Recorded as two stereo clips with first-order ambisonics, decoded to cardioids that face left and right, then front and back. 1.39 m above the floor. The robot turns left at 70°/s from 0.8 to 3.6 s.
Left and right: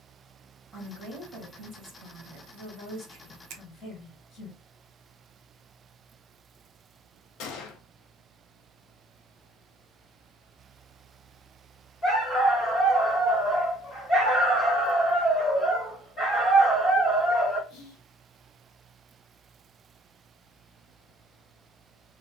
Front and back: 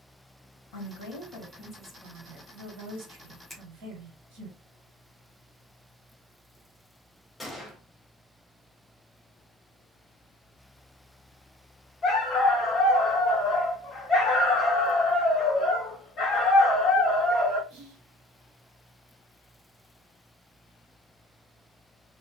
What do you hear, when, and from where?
0.7 s a woman speaking: 5° right, 1.6 m; by 4.5 s 160° left, 1.6 m
3.5 s a finger snap: 90° right, 0.5 m; by 3.6 s 95° right, 0.5 m
7.4 s a gunshot: 80° left, 0.5 m
12.0 s a dog barking: 30° left, 1.0 m
17.7 s whispering: 135° left, 1.0 m